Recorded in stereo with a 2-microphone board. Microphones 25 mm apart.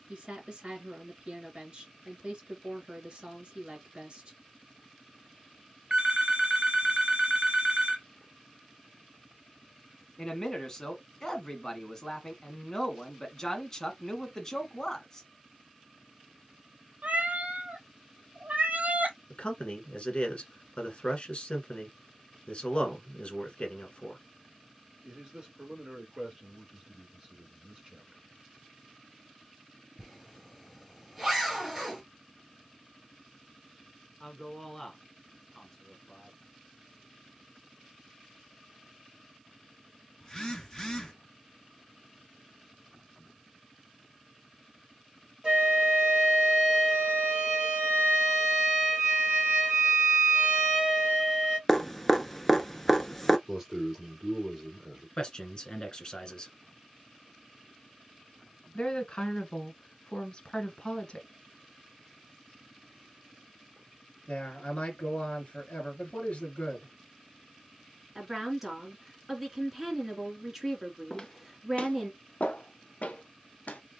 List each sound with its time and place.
0.1 s a woman speaking: 35° right (ahead or behind), 2 m
5.9 s a phone ringing: 30° right (ahead or behind), 1.9 m
10.2 s a man speaking: 20° left (ahead or behind), 1.3 m
17.0 s a cat meowing: 70° right (ahead or behind), 1.1 m
19.3 s a man speaking: 45° left (ahead or behind), 1.4 m
25.0 s a man speaking: 30° right (ahead or behind), 2 m
30.0 s a zipper: 5° right (ahead or behind), 3 m
34.2 s a man speaking: 15° left (ahead or behind), 2 m
40.2 s a phone buzzing: 10° left (ahead or behind), 1.8 m
45.4 s a flute: 35° right (ahead or behind), 2.5 m
51.7 s dripping: 5° left (ahead or behind), 0.7 m
53.5 s a man speaking: 20° right (ahead or behind), 2.5 m
55.2 s a man speaking: 35° left (ahead or behind), 1.4 m
58.8 s a woman speaking: 35° left (ahead or behind), 1.5 m
64.3 s a man speaking: 45° left (ahead or behind), 1.7 m
68.2 s a woman speaking: 10° right (ahead or behind), 1.8 m
71.1 s footsteps: 20° left (ahead or behind), 0.6 m; by 73.8 s 80° left, 1.4 m